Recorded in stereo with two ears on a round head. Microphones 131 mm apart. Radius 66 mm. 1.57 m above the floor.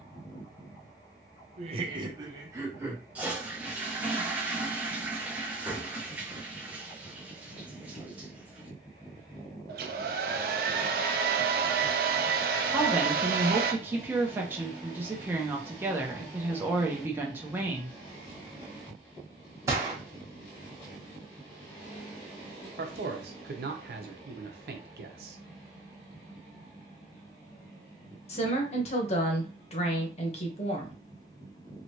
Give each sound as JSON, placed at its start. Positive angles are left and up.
{"t": 1.6, "sound": "laughter", "side_deg": -45, "distance_m": 0.6}
{"t": 3.1, "sound": "a toilet flushing", "side_deg": -10, "distance_m": 0.8}
{"t": 9.7, "sound": "a hair dryer", "side_deg": -70, "distance_m": 0.5}
{"t": 12.7, "sound": "a woman speaking", "side_deg": -15, "distance_m": 0.9}
{"t": 19.7, "sound": "a gunshot", "side_deg": -20, "distance_m": 1.6}
{"t": 22.8, "sound": "a man speaking", "side_deg": -70, "distance_m": 0.8}
{"t": 28.3, "sound": "a woman speaking", "side_deg": 45, "distance_m": 0.9}